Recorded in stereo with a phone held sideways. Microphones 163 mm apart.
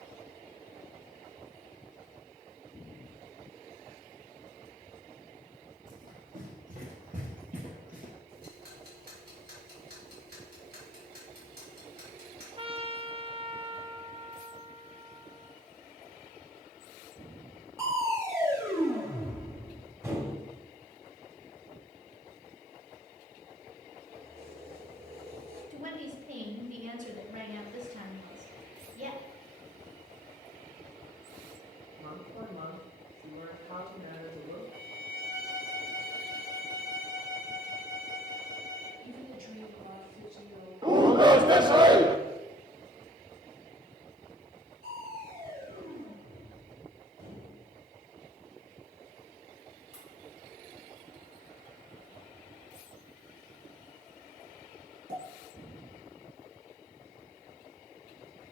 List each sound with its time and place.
5.9 s running footsteps: 60° right (ahead or behind), 3 m; by 8.1 s 55° right (ahead or behind), 2.5 m
8.3 s ticking: 80° right, 3.5 m
12.6 s a trumpet: 35° right (ahead or behind), 0.6 m
17.8 s crushing: 15° right (ahead or behind), 1.4 m
24.1 s keys jangling: 75° right (ahead or behind), 2.5 m
25.7 s a woman speaking: 50° right (ahead or behind), 1.7 m
32.0 s a woman speaking: 85° right, 3.5 m
34.7 s a violin: 15° right (ahead or behind), 1.4 m
39.0 s a woman speaking: 65° right (ahead or behind), 3.5 m
40.8 s a shout: 30° right (ahead or behind), 0.8 m
44.8 s crushing: 80° right, 4 m
49.9 s a pop: 45° right (ahead or behind), 1.9 m
55.1 s a pop: 75° right (ahead or behind), 4 m